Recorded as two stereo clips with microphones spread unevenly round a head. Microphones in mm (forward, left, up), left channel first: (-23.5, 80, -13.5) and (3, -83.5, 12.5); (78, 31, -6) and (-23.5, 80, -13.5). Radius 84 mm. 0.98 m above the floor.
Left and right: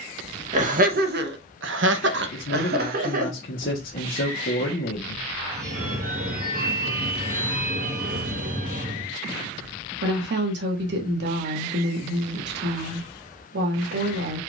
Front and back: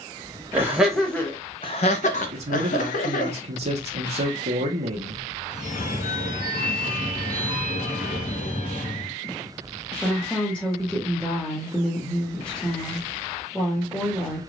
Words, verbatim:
Its mode of action thus consists in so-coordinating. When I found Toby didn't die, I didn't hear each time. Why, boy love,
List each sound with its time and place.
0.5 s laughter: 130° right, 1.0 m; by 3.3 s 30° right, 1.4 m
2.3 s a man speaking: 135° left, 1.1 m
5.5 s a phone ringing: 35° right, 2.5 m
10.0 s a woman speaking: 110° right, 1.7 m